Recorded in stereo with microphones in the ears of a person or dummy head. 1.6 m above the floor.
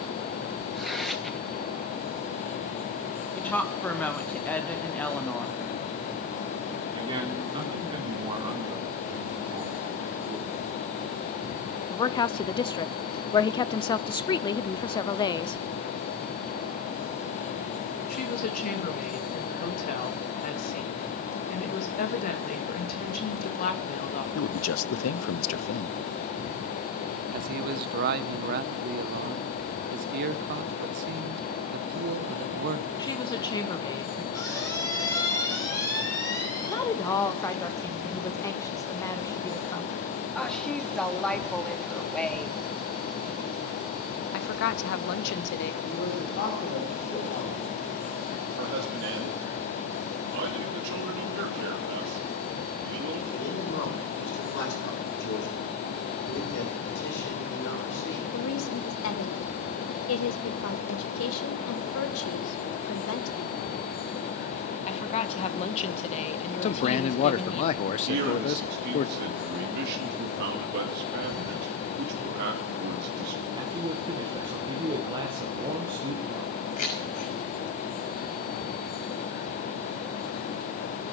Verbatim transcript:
We talk for a moment to Ed and Eleanor. Again, nothing more on the workhouse to the district, where he kept himself discreetly hidden for several days. She was a chambermaid in the hotel at sea, and it was evidently her intention to blackmail Doctor It would be just the thing for Mister Finn. As he was driving rapidly along, his ear caught what seemed the peal of a word. She was a chambermaid. Not at all, cried D'Artagnan, who was anxious the matter should be accomplished. Ah, she's delightful in her way. I forgot to have luncheon today. He was a talkative show-off. Her husband added, I leave the children in your care, miss. You know, in a moment, Mister Glasscock rejoiced. With the petition we will not receive. The reason is evident. It is because education and virtues prevent it. I forgot to have luncheon today, and some bran and water for my horse, said Porthos. Here in the sixteenth century, missions were founded by the Spaniards, which were afterwards destroyed. After you have finished this, I'll give you a glass of warm, sweet water.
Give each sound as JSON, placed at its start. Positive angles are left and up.
{"t": 0.7, "sound": "tearing paper", "side_deg": 0, "distance_m": 1.3}
{"t": 3.4, "sound": "a woman speaking", "side_deg": 10, "distance_m": 1.8}
{"t": 6.9, "sound": "a man speaking", "side_deg": -25, "distance_m": 3.5}
{"t": 11.9, "sound": "a woman speaking", "side_deg": 25, "distance_m": 0.5}
{"t": 18.1, "sound": "a woman speaking", "side_deg": 50, "distance_m": 2.5}
{"t": 24.4, "sound": "a man speaking", "side_deg": 75, "distance_m": 0.8}
{"t": 27.3, "sound": "a man speaking", "side_deg": -50, "distance_m": 0.7}
{"t": 33.0, "sound": "a woman speaking", "side_deg": 25, "distance_m": 1.8}
{"t": 34.3, "sound": "a squeak", "side_deg": 20, "distance_m": 6.5}
{"t": 36.7, "sound": "a woman speaking", "side_deg": 20, "distance_m": 1.8}
{"t": 40.4, "sound": "a woman speaking", "side_deg": 5, "distance_m": 2.0}
{"t": 44.3, "sound": "a woman speaking", "side_deg": 60, "distance_m": 0.9}
{"t": 45.8, "sound": "a man speaking", "side_deg": 50, "distance_m": 8.5}
{"t": 48.6, "sound": "a man speaking", "side_deg": -65, "distance_m": 3.5}
{"t": 53.3, "sound": "a man speaking", "side_deg": 65, "distance_m": 7.0}
{"t": 58.3, "sound": "a woman speaking", "side_deg": 75, "distance_m": 1.7}
{"t": 64.9, "sound": "a woman speaking", "side_deg": 35, "distance_m": 1.4}
{"t": 66.6, "sound": "a man speaking", "side_deg": 35, "distance_m": 0.7}
{"t": 68.1, "sound": "a man speaking", "side_deg": -60, "distance_m": 2.5}
{"t": 73.6, "sound": "a man speaking", "side_deg": -25, "distance_m": 1.5}
{"t": 76.8, "sound": "keys jangling", "side_deg": 45, "distance_m": 6.5}